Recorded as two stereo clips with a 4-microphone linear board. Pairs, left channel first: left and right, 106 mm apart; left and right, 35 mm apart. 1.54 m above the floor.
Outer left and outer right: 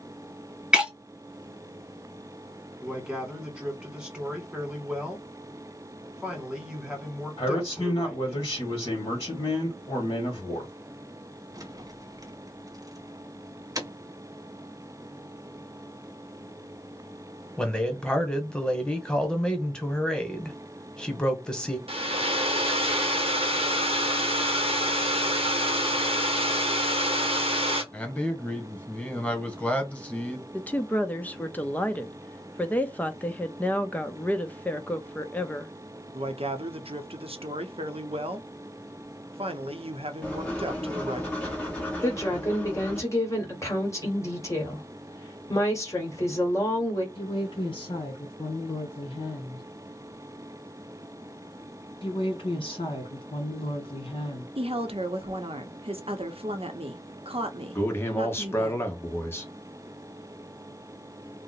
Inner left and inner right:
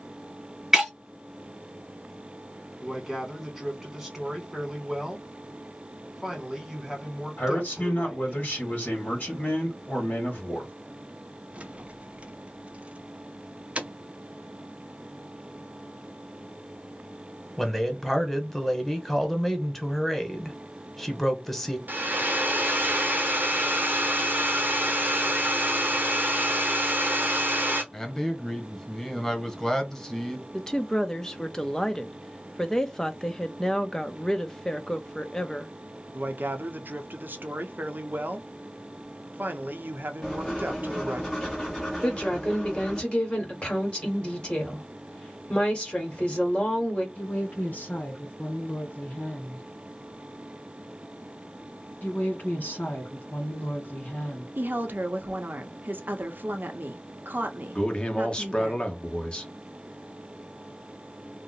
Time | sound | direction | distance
0.7 | breaking glass | 10° right (ahead or behind) | 0.9 m
2.8 | a man speaking | 10° right (ahead or behind) | 1.6 m
7.4 | a man speaking | 45° left (ahead or behind) | 1.4 m
11.5 | keys jangling | 35° right (ahead or behind) | 0.5 m
17.6 | a man speaking | 10° left (ahead or behind) | 0.8 m
21.9 | a hair dryer | 60° right (ahead or behind) | 0.9 m
27.9 | a man speaking | 15° left (ahead or behind) | 0.9 m
30.5 | a woman speaking | 15° left (ahead or behind) | 0.6 m
36.1 | a man speaking | 65° right (ahead or behind) | 0.6 m
40.2 | writing | 10° left (ahead or behind) | 1.2 m
42.0 | a woman speaking | 30° left (ahead or behind) | 1.5 m
47.1 | a woman speaking | 55° left (ahead or behind) | 0.8 m
52.0 | a woman speaking | 55° left (ahead or behind) | 1.4 m
54.5 | a woman speaking | 65° right (ahead or behind) | 0.7 m
57.8 | a man speaking | 20° left (ahead or behind) | 1.0 m